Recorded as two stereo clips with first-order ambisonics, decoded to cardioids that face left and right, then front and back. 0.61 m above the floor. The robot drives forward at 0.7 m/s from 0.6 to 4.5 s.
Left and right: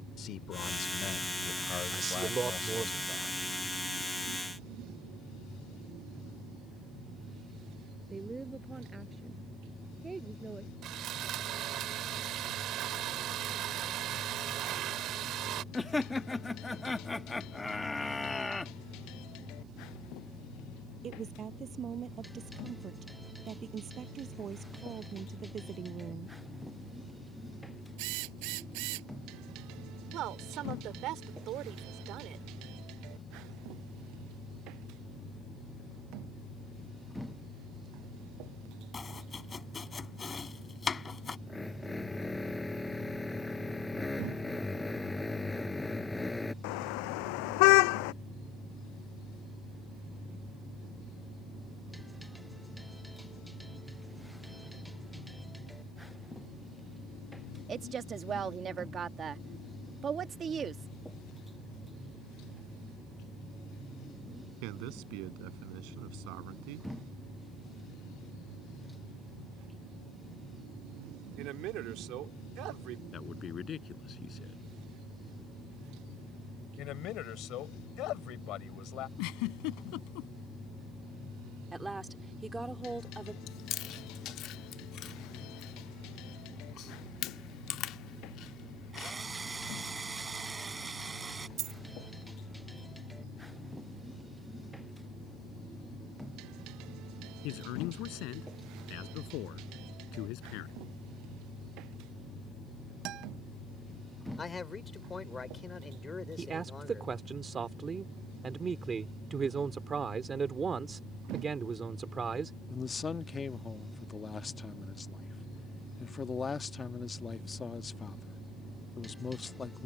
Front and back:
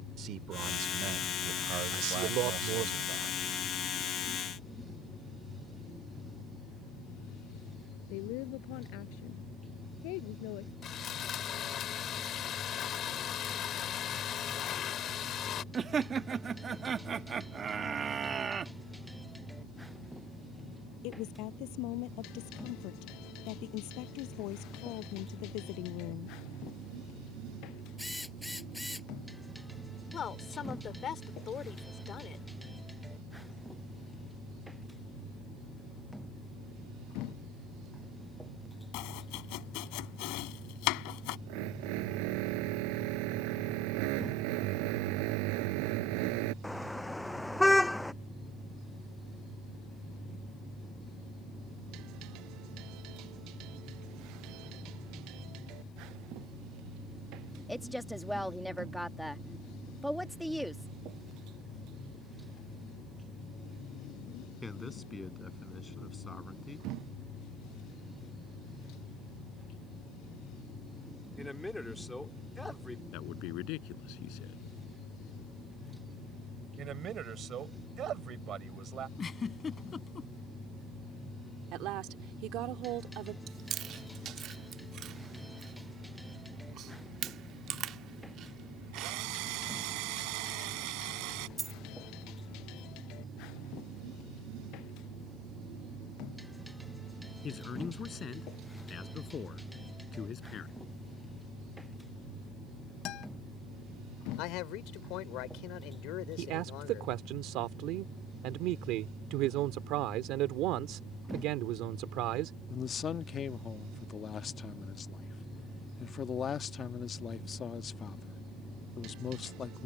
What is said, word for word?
See bronzed men with hard I see a lot more than that. They live upon action. Cages know it. It was at this moment of discomfort that the inspector's voice called him to the visiting room. Well, some of the best authorities has done it. It's just as well he never got the... But what's the use? Can this be a definition of sovereignty? In a minute or so, every... That would be ridiculous, he said. In a minute or so, everybody was laughing. At last, he got a hold of a... His earnings were sent, as before, to his parent. I have reached a point where I cannot endure this any longer. He asked the question softly and meekly, to his own surprise, and at once, again to his own surprise. And the son came home for the last time in his life, and for the last time in his life saw his father. It was most likely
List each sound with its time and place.
0.2 s a man speaking: 140° left; by 2.9 s 155° left
1.9 s a man speaking: 155° right; by 3.3 s 165° right
8.1 s a woman speaking: 15° right
10.8 s sawing: 50° right
15.7 s laughter: 155° left
21.0 s a woman speaking: 25° right
28.0 s a drill: 85° right
30.1 s a woman speaking: 55° right
38.9 s chopping: 15° left
41.5 s a drill: 175° left
46.6 s a car horn: 85° left
57.7 s a woman speaking: 90° right
64.6 s a man speaking: 80° right
71.4 s a man speaking: 80° right
73.1 s a man speaking: 25° left
76.8 s a man speaking: 125° left
79.2 s a giggle: 70° left
81.7 s a woman speaking: 170° right
83.5 s chewing: 130° left
88.9 s a drill: 165° right
91.6 s a dropped coin: 110° right
97.4 s a man speaking: 65° left
103.0 s a guitar: 45° right
104.4 s a man speaking: 15° left
106.4 s a man speaking: 160° right
112.7 s a man speaking: 35° left